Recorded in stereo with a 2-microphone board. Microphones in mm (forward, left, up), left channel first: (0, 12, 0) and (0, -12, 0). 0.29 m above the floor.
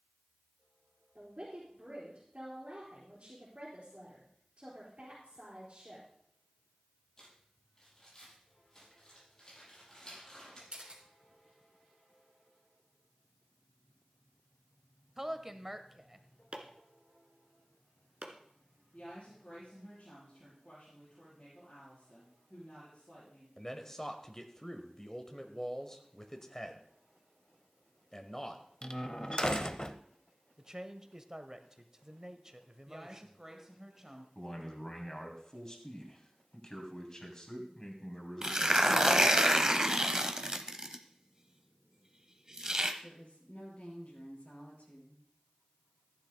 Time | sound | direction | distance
1.1 | a woman speaking | 50° right (ahead or behind) | 4.5 m
7.2 | crumpling | 30° left (ahead or behind) | 7.5 m
10.7 | a camera shutter | 50° right (ahead or behind) | 3 m
15.2 | a woman speaking | 15° right (ahead or behind) | 0.9 m
16.5 | chopping | 45° right (ahead or behind) | 1.6 m
18.9 | a woman speaking | 55° left (ahead or behind) | 6.5 m
23.6 | a man speaking | 25° left (ahead or behind) | 0.9 m
28.8 | a door slam | 35° left (ahead or behind) | 0.7 m
30.6 | a man speaking | 25° right (ahead or behind) | 0.9 m
32.9 | a woman speaking | 15° right (ahead or behind) | 1.2 m
34.4 | a man speaking | 30° left (ahead or behind) | 2 m
38.4 | tearing paper | 25° right (ahead or behind) | 0.9 m
43.0 | a woman speaking | 75° left (ahead or behind) | 5 m